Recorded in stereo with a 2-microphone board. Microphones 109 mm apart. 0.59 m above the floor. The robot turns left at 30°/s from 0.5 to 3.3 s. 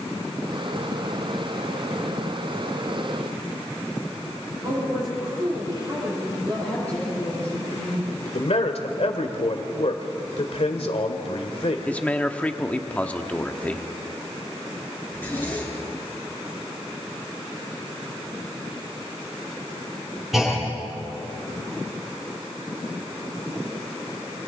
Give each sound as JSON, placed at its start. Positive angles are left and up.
{"t": 4.6, "sound": "a woman speaking", "side_deg": -45, "distance_m": 10.0}
{"t": 6.6, "sound": "a woman speaking", "side_deg": 15, "distance_m": 5.0}
{"t": 8.3, "sound": "a man speaking", "side_deg": 65, "distance_m": 2.5}
{"t": 11.9, "sound": "a man speaking", "side_deg": 10, "distance_m": 1.1}
{"t": 15.1, "sound": "a zipper", "side_deg": 20, "distance_m": 4.5}
{"t": 20.3, "sound": "a clunk", "side_deg": 0, "distance_m": 7.0}